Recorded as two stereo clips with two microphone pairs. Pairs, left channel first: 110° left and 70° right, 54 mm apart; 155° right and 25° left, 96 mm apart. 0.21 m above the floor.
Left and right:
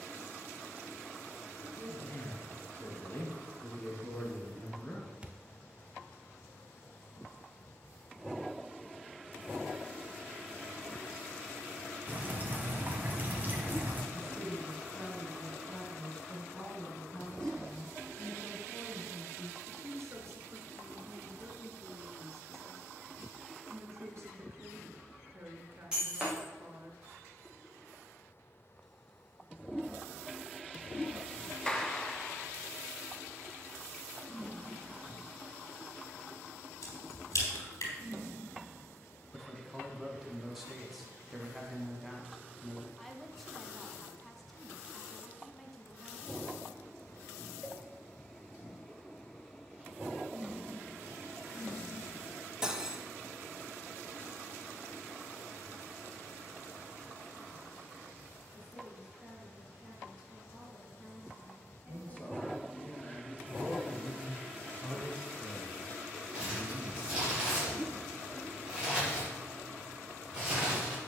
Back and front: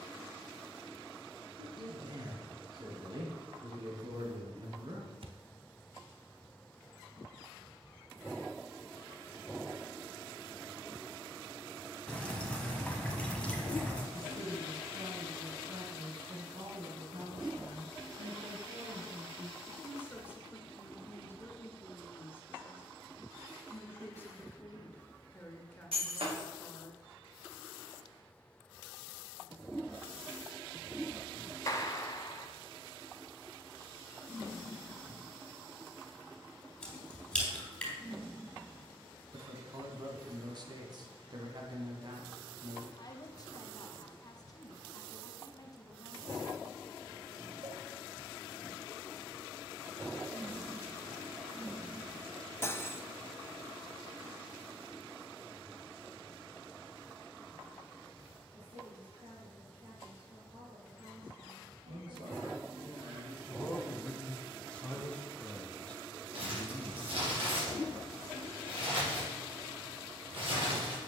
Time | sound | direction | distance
1.6 | a man speaking | 55° left | 2.5 m
5.2 | a thud | straight ahead | 0.7 m
12.1 | dripping | 85° right | 1.3 m
14.1 | a woman speaking | 40° left | 1.9 m
19.7 | a woman speaking | 90° right | 2 m
25.9 | breaking glass | 5° left | 4.5 m
31.7 | a clap | 175° left | 1.0 m
36.8 | a crack | 125° left | 3.5 m
39.3 | a man speaking | 15° left | 1.6 m
43.0 | a woman speaking | 165° right | 1.4 m
47.6 | a cowbell | 40° left | 0.7 m
52.6 | cutlery clinking | 135° right | 0.6 m
58.5 | a woman speaking | 10° left | 4.5 m
61.9 | a man speaking | 50° left | 3 m
63.5 | a man speaking | 135° left | 1.1 m
66.3 | crumpling | 5° left | 4.5 m